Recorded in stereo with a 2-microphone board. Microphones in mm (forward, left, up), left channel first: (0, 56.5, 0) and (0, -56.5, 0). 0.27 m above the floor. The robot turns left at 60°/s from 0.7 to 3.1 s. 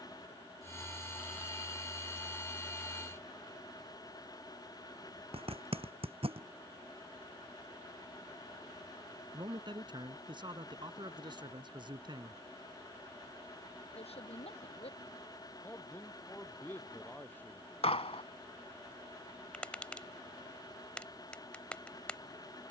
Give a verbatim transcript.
The moment that he turned, he saw that the author of the disturbance was Zhu Ting. There should be nothing written. Heaven forbid that I should.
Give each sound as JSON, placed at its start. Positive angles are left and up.
{"t": 5.3, "sound": "a zipper", "side_deg": -55}
{"t": 9.3, "sound": "a man speaking", "side_deg": -45}
{"t": 13.9, "sound": "a woman speaking", "side_deg": 60}
{"t": 15.6, "sound": "a man speaking", "side_deg": 15}
{"t": 17.8, "sound": "a gunshot", "side_deg": 60}
{"t": 19.5, "sound": "tapping", "side_deg": 10}